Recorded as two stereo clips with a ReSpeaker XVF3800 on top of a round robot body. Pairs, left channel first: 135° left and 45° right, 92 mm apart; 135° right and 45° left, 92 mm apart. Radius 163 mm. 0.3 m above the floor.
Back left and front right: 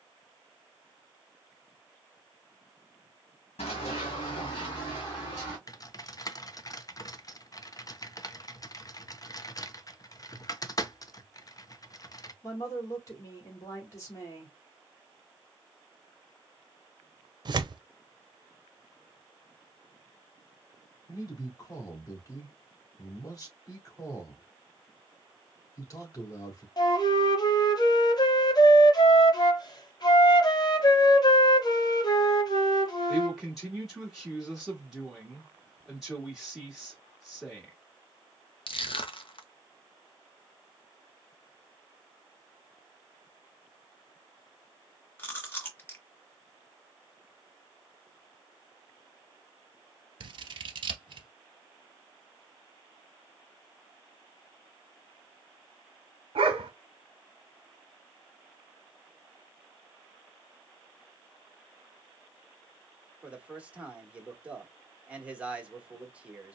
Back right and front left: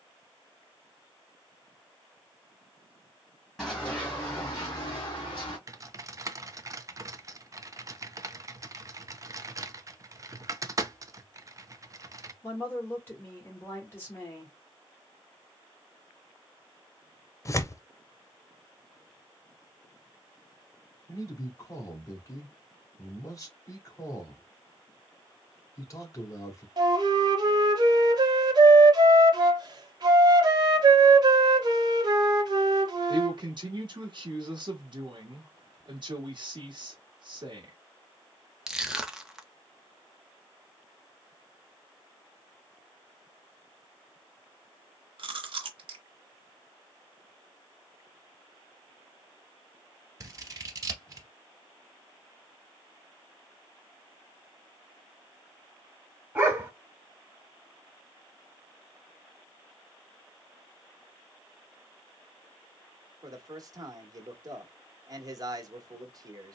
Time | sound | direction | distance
3.6 | running footsteps | 140° left | 1.3 m
5.7 | typing on a keyboard | 95° left | 0.7 m
12.4 | a woman speaking | 170° left | 2.0 m
17.4 | tearing paper | 80° right | 0.6 m
21.1 | a man speaking | straight behind | 1.8 m
26.8 | a flute | 90° left | 0.8 m
33.1 | a man speaking | 45° left | 1.2 m
38.7 | crushing | 130° left | 0.8 m
45.2 | chewing | 70° left | 1.1 m
50.2 | scissors | 10° right | 0.7 m
56.4 | a dog barking | 25° right | 0.9 m
63.2 | a man speaking | 25° left | 1.3 m